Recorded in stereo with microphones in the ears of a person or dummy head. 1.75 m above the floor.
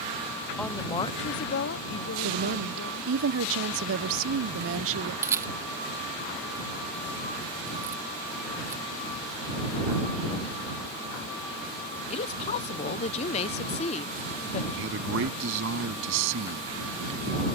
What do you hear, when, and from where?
0.6 s a woman speaking: 10° left (ahead or behind); by 3.1 s 80° left
2.2 s a woman speaking: 80° right
5.2 s a camera shutter: 20° right (ahead or behind)
12.1 s a woman speaking: 35° left (ahead or behind)
14.7 s a man speaking: 70° right (ahead or behind)